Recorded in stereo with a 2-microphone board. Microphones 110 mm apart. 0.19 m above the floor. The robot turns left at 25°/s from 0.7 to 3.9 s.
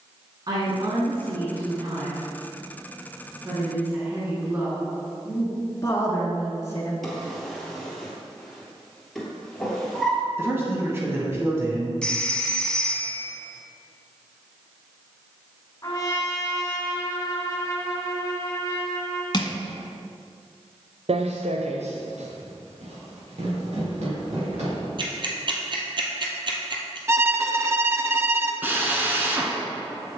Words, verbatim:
I unsee it in time, but it is a heavy blow. You bother me, Tim. The first literature that appealed to him. Down the staircase.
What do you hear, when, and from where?
0.5 s a woman speaking: 75° right, 2.0 m; by 4.8 s 155° right, 2.0 m
5.2 s a woman speaking: 30° left (ahead or behind), 1.7 m
7.0 s a drawer: 5° left (ahead or behind), 2 m
10.4 s a man speaking: 25° right (ahead or behind), 1.4 m
12.0 s a phone ringing: 10° left (ahead or behind), 0.9 m
15.8 s a trumpet: 35° left (ahead or behind), 2 m
19.3 s crushing: 45° left (ahead or behind), 0.8 m
21.1 s footsteps: 65° right (ahead or behind), 0.5 m; by 24.8 s 75° right (ahead or behind), 4.5 m
25.0 s ticking: 50° right (ahead or behind), 1.2 m
27.1 s a violin: 25° right (ahead or behind), 0.5 m
28.6 s a drill: 20° right (ahead or behind), 1.1 m